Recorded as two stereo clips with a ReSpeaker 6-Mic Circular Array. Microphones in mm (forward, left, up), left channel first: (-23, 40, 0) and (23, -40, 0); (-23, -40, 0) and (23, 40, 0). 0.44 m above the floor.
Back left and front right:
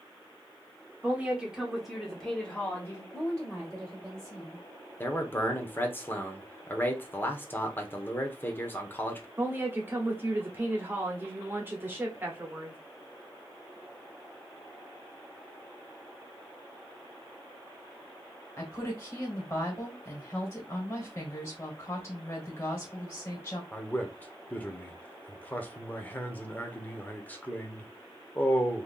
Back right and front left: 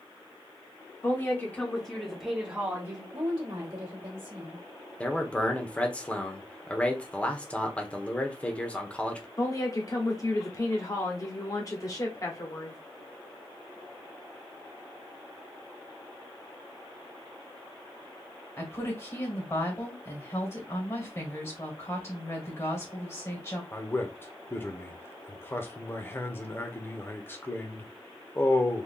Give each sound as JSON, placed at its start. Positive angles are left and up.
{"t": 1.0, "sound": "a woman speaking", "azimuth_deg": -110, "distance_m": 1.4}
{"t": 3.1, "sound": "a woman speaking", "azimuth_deg": 30, "distance_m": 1.4}
{"t": 5.0, "sound": "a man speaking", "azimuth_deg": 170, "distance_m": 0.9}
{"t": 9.4, "sound": "a woman speaking", "azimuth_deg": -110, "distance_m": 1.3}
{"t": 18.6, "sound": "a woman speaking", "azimuth_deg": -175, "distance_m": 2.0}
{"t": 23.7, "sound": "a man speaking", "azimuth_deg": -175, "distance_m": 0.9}